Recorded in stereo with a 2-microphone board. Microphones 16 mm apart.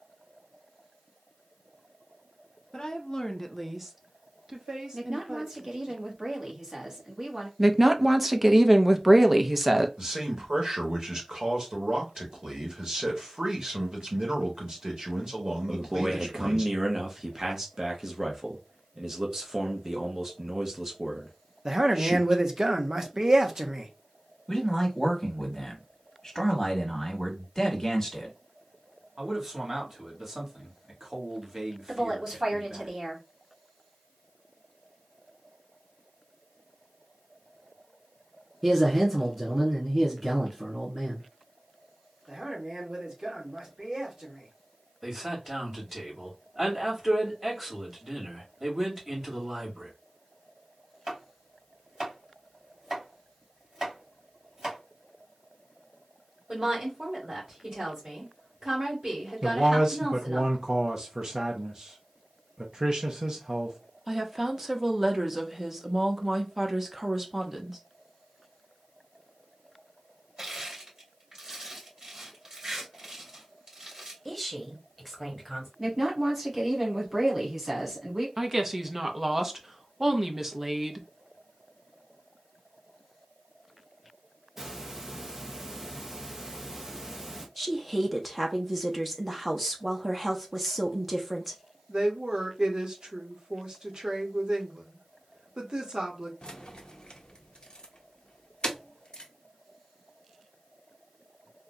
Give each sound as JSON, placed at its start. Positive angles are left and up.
{"t": 2.7, "sound": "a woman speaking", "side_deg": 55, "distance_m": 0.8}
{"t": 4.9, "sound": "a woman speaking", "side_deg": -35, "distance_m": 1.2}
{"t": 7.6, "sound": "a woman speaking", "side_deg": -20, "distance_m": 0.5}
{"t": 10.0, "sound": "a man speaking", "side_deg": -50, "distance_m": 1.3}
{"t": 15.7, "sound": "a man speaking", "side_deg": -35, "distance_m": 0.8}
{"t": 21.6, "sound": "a man speaking", "side_deg": -40, "distance_m": 0.7}
{"t": 24.5, "sound": "a man speaking", "side_deg": 30, "distance_m": 1.1}
{"t": 29.2, "sound": "a man speaking", "side_deg": -30, "distance_m": 1.3}
{"t": 31.9, "sound": "a woman speaking", "side_deg": -50, "distance_m": 2.0}
{"t": 38.6, "sound": "a man speaking", "side_deg": -5, "distance_m": 1.7}
{"t": 42.3, "sound": "a man speaking", "side_deg": -55, "distance_m": 2.0}
{"t": 45.0, "sound": "a man speaking", "side_deg": -20, "distance_m": 2.0}
{"t": 51.1, "sound": "chopping", "side_deg": -45, "distance_m": 2.5}
{"t": 56.5, "sound": "a woman speaking", "side_deg": -45, "distance_m": 2.0}
{"t": 59.4, "sound": "a man speaking", "side_deg": -50, "distance_m": 0.6}
{"t": 64.1, "sound": "a woman speaking", "side_deg": -25, "distance_m": 0.8}
{"t": 70.4, "sound": "crushing", "side_deg": -45, "distance_m": 2.5}
{"t": 74.2, "sound": "a woman speaking", "side_deg": 0, "distance_m": 1.3}
{"t": 75.8, "sound": "a woman speaking", "side_deg": -10, "distance_m": 1.6}
{"t": 78.4, "sound": "a woman speaking", "side_deg": -25, "distance_m": 0.6}
{"t": 84.6, "sound": "a hiss", "side_deg": -35, "distance_m": 0.7}
{"t": 87.6, "sound": "a woman speaking", "side_deg": -15, "distance_m": 0.6}
{"t": 91.9, "sound": "a woman speaking", "side_deg": -65, "distance_m": 1.0}
{"t": 96.4, "sound": "keys jangling", "side_deg": 60, "distance_m": 0.6}